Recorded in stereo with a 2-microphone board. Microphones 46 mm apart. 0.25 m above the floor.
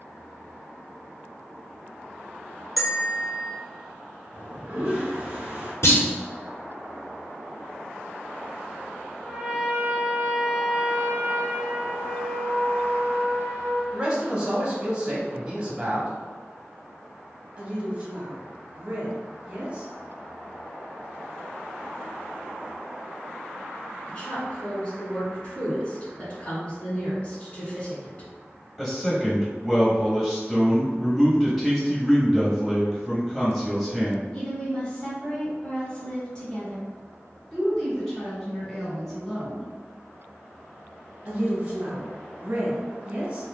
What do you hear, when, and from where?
2.8 s a bell: centre (ahead or behind), 1.0 m
4.3 s a toilet flushing: 40° right (ahead or behind), 1.3 m
5.8 s a clunk: 75° left (ahead or behind), 0.9 m
9.2 s a trumpet: 15° right (ahead or behind), 0.9 m
13.9 s a man speaking: 20° right (ahead or behind), 1.2 m
17.6 s a woman speaking: 25° right (ahead or behind), 1.3 m
24.1 s a woman speaking: 25° left (ahead or behind), 1.8 m
28.8 s a man speaking: centre (ahead or behind), 1.3 m
34.3 s a woman speaking: 20° left (ahead or behind), 1.4 m
37.5 s a woman speaking: 5° left (ahead or behind), 1.9 m
41.2 s a woman speaking: 25° right (ahead or behind), 1.7 m